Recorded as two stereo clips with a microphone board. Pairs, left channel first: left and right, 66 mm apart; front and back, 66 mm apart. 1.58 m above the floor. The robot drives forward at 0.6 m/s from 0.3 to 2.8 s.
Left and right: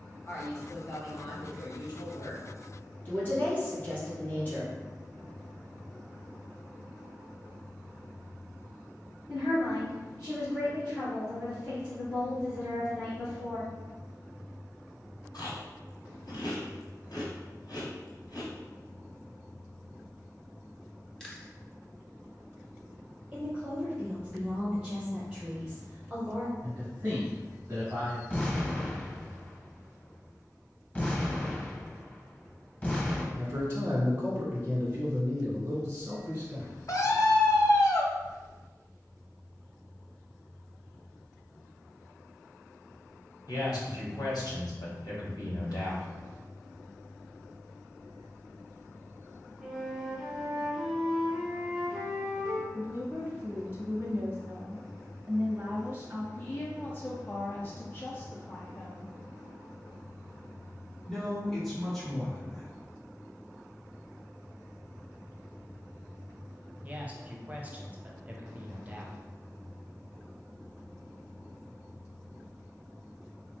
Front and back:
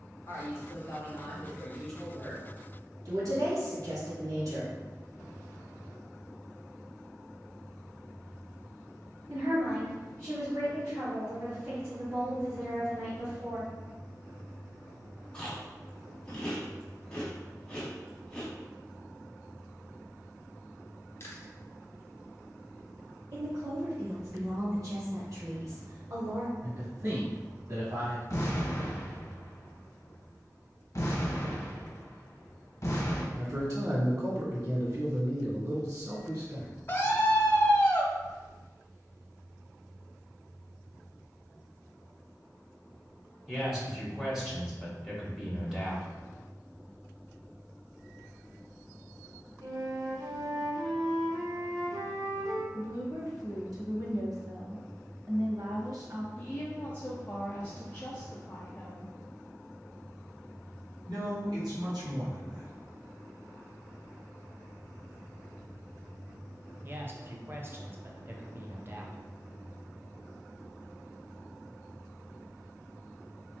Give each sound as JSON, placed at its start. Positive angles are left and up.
{"t": 0.3, "sound": "a woman speaking", "azimuth_deg": 45, "distance_m": 1.6}
{"t": 3.0, "sound": "a woman speaking", "azimuth_deg": 150, "distance_m": 1.3}
{"t": 9.3, "sound": "a woman speaking", "azimuth_deg": 145, "distance_m": 1.6}
{"t": 15.3, "sound": "chewing", "azimuth_deg": 80, "distance_m": 1.1}
{"t": 21.2, "sound": "chewing", "azimuth_deg": 15, "distance_m": 0.8}
{"t": 23.3, "sound": "a woman speaking", "azimuth_deg": -160, "distance_m": 0.8}
{"t": 26.6, "sound": "a man speaking", "azimuth_deg": -145, "distance_m": 1.2}
{"t": 28.3, "sound": "an explosion", "azimuth_deg": 30, "distance_m": 0.9}
{"t": 33.4, "sound": "a man speaking", "azimuth_deg": -140, "distance_m": 1.4}
{"t": 36.9, "sound": "a scream", "azimuth_deg": 55, "distance_m": 0.8}
{"t": 43.5, "sound": "a man speaking", "azimuth_deg": 100, "distance_m": 1.3}
{"t": 49.6, "sound": "a flute", "azimuth_deg": -170, "distance_m": 0.7}
{"t": 52.7, "sound": "a woman speaking", "azimuth_deg": -150, "distance_m": 1.1}
{"t": 56.4, "sound": "a woman speaking", "azimuth_deg": 50, "distance_m": 0.5}
{"t": 61.1, "sound": "a man speaking", "azimuth_deg": 175, "distance_m": 1.5}
{"t": 66.8, "sound": "a man speaking", "azimuth_deg": -140, "distance_m": 0.5}